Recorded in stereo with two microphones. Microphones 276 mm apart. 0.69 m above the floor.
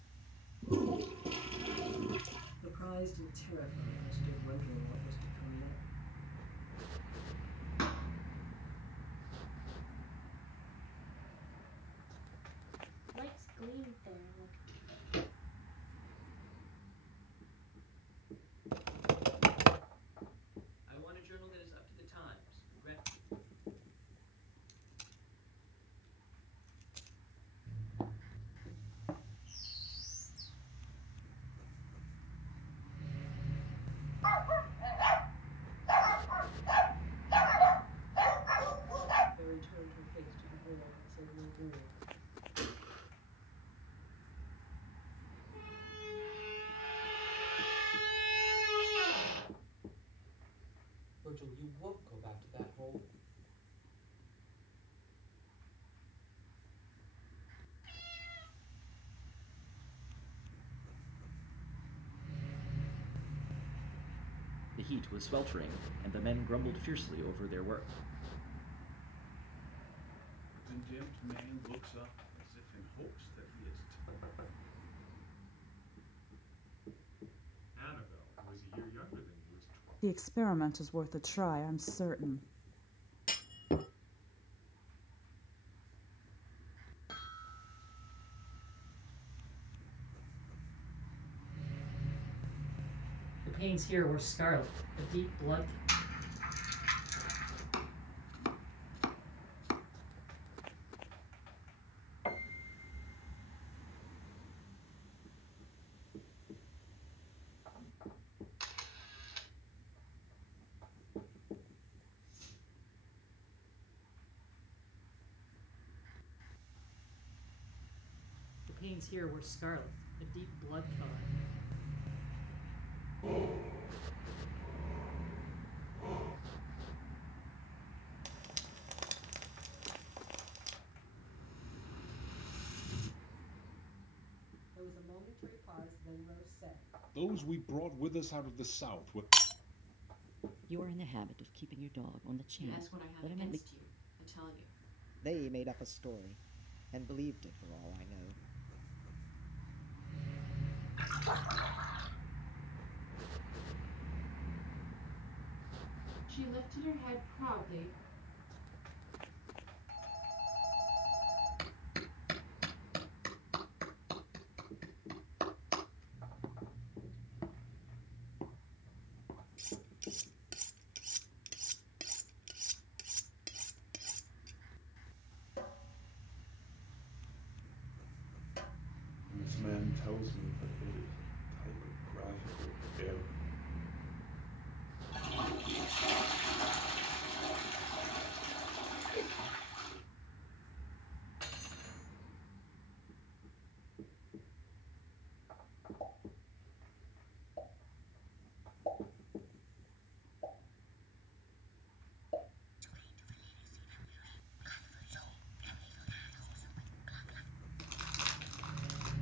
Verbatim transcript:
Surprised and terrified, I stood wondering what was to come next. Lights gleamed there like I want a journal that is up to the times. Regret Erin turned her face to the wall and said no more. Virgil, you won't go back to that hole. The heat was sweltering, and the men grumbled fiercely over their work. The condemned man looks up as if in hopes that he is... T- Annabelle, who is a year younger than you, is twelve. The experiment is worth a try, I'm certain. The pains here were scarlet, a deep blood... The pains here were scarlet, a deep blood color. There was a momentary pause, then Rose said, "Those we brought with us out of the south were..." You are in the habit of keeping your dog on the chain. That's what I have against you, I tell you. They made up a story, and believed it for all I know. She lifted her head proudly. And this man tells me that it is a typographical error.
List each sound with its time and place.
0.6 s a toilet flushing: 20° right (ahead or behind), 2 m
2.6 s a man speaking: 85° left, 7.5 m
7.8 s a thud: 75° left (ahead or behind), 4 m
13.1 s a woman speaking: 40° right (ahead or behind), 4 m
14.7 s a drawer: 85° left, 6.5 m
18.7 s typing on a keyboard: 80° right, 0.6 m
20.9 s a man speaking: 75° left (ahead or behind), 5 m
23.1 s scissors: 85° right, 1.9 m
27.7 s footsteps: 35° right (ahead or behind), 0.9 m; by 29.4 s 10° left (ahead or behind), 3 m
29.5 s a bird: 60° left (ahead or behind), 6 m
34.2 s a dog barking: 15° left (ahead or behind), 1.3 m
39.4 s a woman speaking: 70° right (ahead or behind), 3 m
42.6 s a gunshot: 55° right (ahead or behind), 0.8 m
45.5 s a squeak: 75° left (ahead or behind), 8.5 m
51.2 s a woman speaking: 20° right (ahead or behind), 5 m
57.8 s a cat meowing: 30° right (ahead or behind), 2.5 m
64.8 s a man speaking: 50° right (ahead or behind), 1.5 m
70.6 s a man speaking: 75° left (ahead or behind), 4.5 m
74.1 s knocking: 75° left (ahead or behind), 3.5 m
77.8 s a man speaking: 85° left, 6 m
80.0 s a woman speaking: 10° left (ahead or behind), 0.5 m
83.3 s a clunk: 30° left (ahead or behind), 0.7 m
87.1 s a chime: 15° left (ahead or behind), 3.5 m
93.5 s a man speaking: 40° left (ahead or behind), 6.5 m
95.9 s a rattle: 35° left (ahead or behind), 1.7 m
97.7 s chopping: 70° left (ahead or behind), 0.8 m
102.2 s a piano: 20° left (ahead or behind), 1.2 m
108.6 s a camera shutter: 75° right (ahead or behind), 1.3 m
112.2 s a whoosh: 80° right, 3 m
118.7 s a man speaking: 50° left (ahead or behind), 1.4 m
123.2 s breathing: centre (ahead or behind), 4.5 m
128.2 s frying: 25° right (ahead or behind), 1.1 m
130.9 s an explosion: 70° left (ahead or behind), 0.8 m
134.8 s a woman speaking: 20° right (ahead or behind), 4 m
137.2 s a man speaking: 25° left (ahead or behind), 1.1 m
139.3 s breaking glass: centre (ahead or behind), 1.2 m
140.7 s a man speaking: 25° right (ahead or behind), 0.6 m
142.6 s a woman speaking: 65° left (ahead or behind), 5.5 m
145.2 s a man speaking: 25° right (ahead or behind), 0.6 m
151.0 s a splash: 75° left (ahead or behind), 5.5 m
156.3 s a woman speaking: 70° left (ahead or behind), 8 m
159.9 s a phone ringing: 50° right (ahead or behind), 2.5 m
161.6 s a clap: 35° right (ahead or behind), 3 m
166.1 s footsteps: 25° right (ahead or behind), 0.7 m; by 169.5 s 35° left (ahead or behind), 1.6 m
169.6 s cutlery clinking: 30° right (ahead or behind), 0.5 m
175.6 s a cupboard door: 35° left (ahead or behind), 1.6 m
179.3 s a man speaking: 5° right (ahead or behind), 3 m
185.1 s a toilet flushing: 20° left (ahead or behind), 4.5 m
189.1 s a whoosh: 25° left (ahead or behind), 0.7 m
191.4 s cutlery clinking: 75° right (ahead or behind), 3.5 m
196.0 s a pop: 30° left (ahead or behind), 2 m
202.8 s whispering: 45° right (ahead or behind), 1.1 m
207.8 s crumpling: 80° left, 2 m